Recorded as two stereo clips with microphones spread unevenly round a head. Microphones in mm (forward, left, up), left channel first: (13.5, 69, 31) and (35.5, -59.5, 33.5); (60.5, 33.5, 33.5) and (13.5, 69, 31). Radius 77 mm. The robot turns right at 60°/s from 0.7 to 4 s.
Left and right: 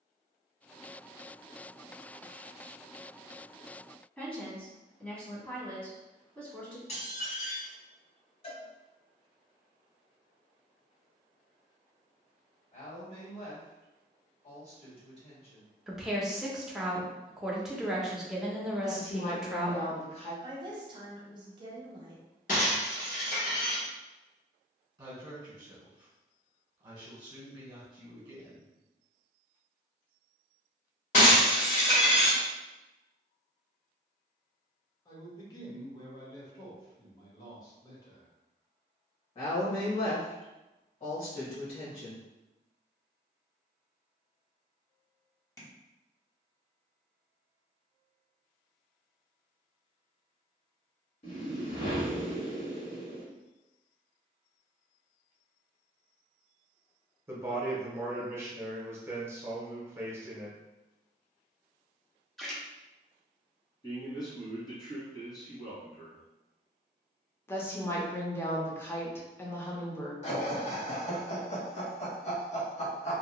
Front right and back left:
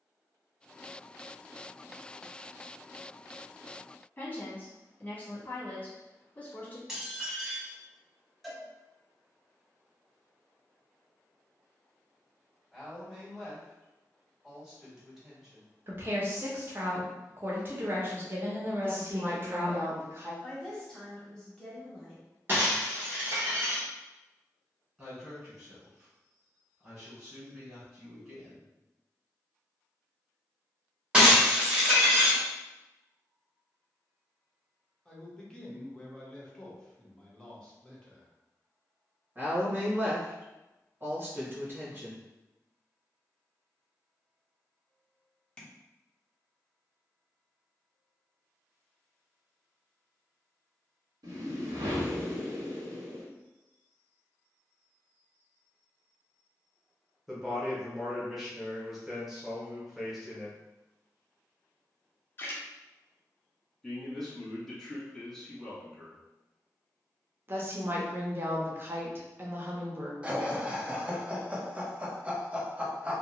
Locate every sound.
4.2 s a woman speaking: 25° left, 1.3 m
6.9 s dishes clattering: 65° left, 1.7 m
8.4 s a cowbell: 55° left, 1.8 m
12.7 s a woman speaking: 65° left, 1.8 m
15.9 s a woman speaking: 170° right, 0.5 m
18.8 s a woman speaking: 120° left, 1.4 m
20.4 s a woman speaking: 110° right, 0.9 m
22.5 s breaking glass: 95° left, 1.3 m
25.0 s a man speaking: 130° right, 1.0 m
31.1 s breaking glass: 70° left, 1.6 m
35.0 s a man speaking: 40° left, 1.1 m
39.4 s a woman speaking: 115° left, 1.2 m
45.6 s tapping: 35° left, 0.9 m
51.2 s a whoosh: 145° left, 0.7 m
57.3 s a man speaking: 140° right, 0.9 m
62.4 s a splash: 10° left, 0.6 m
63.8 s a man speaking: 45° left, 1.8 m
67.5 s a woman speaking: 165° left, 0.6 m
70.2 s laughter: 80° left, 0.9 m